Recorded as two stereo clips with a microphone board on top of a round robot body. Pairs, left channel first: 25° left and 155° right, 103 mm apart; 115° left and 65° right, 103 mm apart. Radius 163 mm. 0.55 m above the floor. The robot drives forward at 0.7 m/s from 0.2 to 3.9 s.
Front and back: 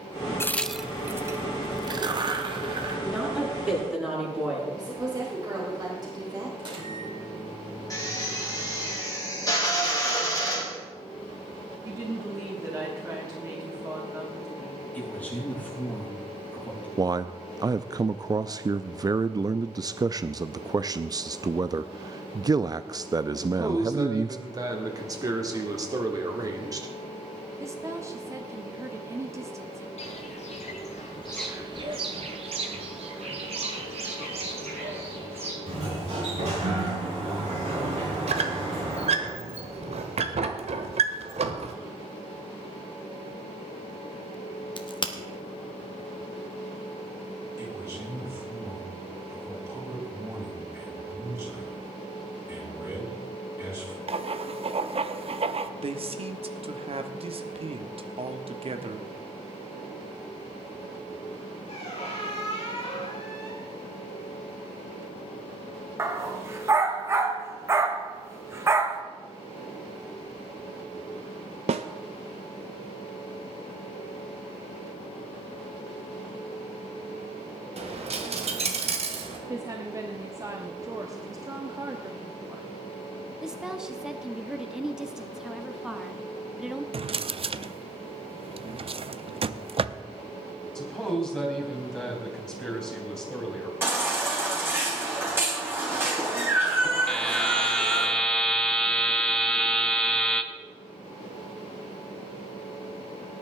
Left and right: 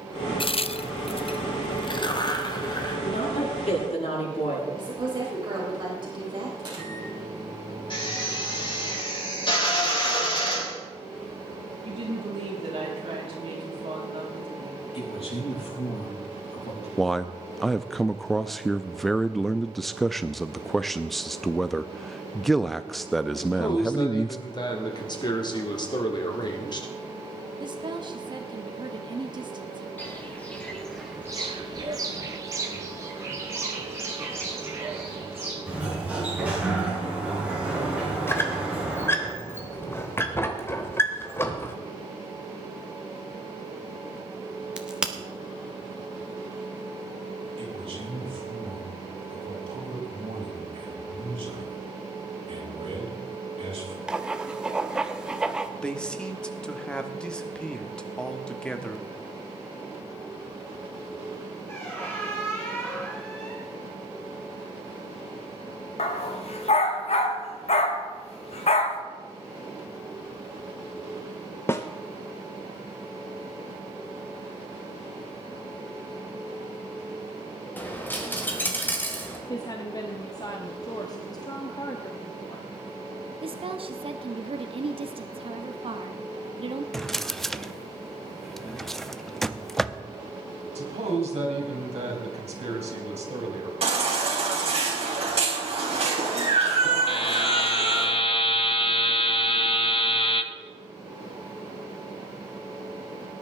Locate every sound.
0.4 s a crack: 85° left, 0.6 m; by 2.9 s 165° left, 1.8 m
3.0 s a woman speaking: 120° left, 8 m; by 4.7 s 125° left, 8.5 m
4.8 s a woman speaking: 110° right, 3.5 m
6.6 s a microwave: 115° right, 4 m
7.9 s a drill: 75° left, 4 m
11.8 s a woman speaking: 100° right, 6 m
14.9 s a man speaking: 95° left, 5.5 m
17.0 s a man speaking: 160° right, 0.6 m
23.4 s a man speaking: 150° left, 2.5 m
27.6 s a woman speaking: 100° right, 1.6 m
30.0 s footsteps: 40° left, 1.2 m; by 35.6 s 135° right, 3 m
35.7 s a sliding door: 145° right, 5.5 m
38.3 s a squeak: straight behind, 1.1 m
44.8 s a crack: 15° left, 1.6 m
47.6 s a man speaking: 95° right, 6.5 m
54.1 s writing: 150° right, 0.9 m
55.8 s a man speaking: 165° right, 1.3 m
61.7 s a squeak: 45° left, 4.5 m
66.0 s a dog barking: 135° left, 1.2 m
71.7 s a snare drum: straight behind, 0.7 m
77.8 s a dropped coin: 175° right, 1.8 m
79.5 s a woman speaking: 150° left, 1.4 m
83.4 s a woman speaking: 75° right, 1.2 m
86.9 s a drawer: 160° right, 0.6 m
90.8 s a man speaking: 65° right, 3.5 m
93.8 s a baby crying: 90° right, 4 m
97.1 s a buzzer: 105° left, 1.1 m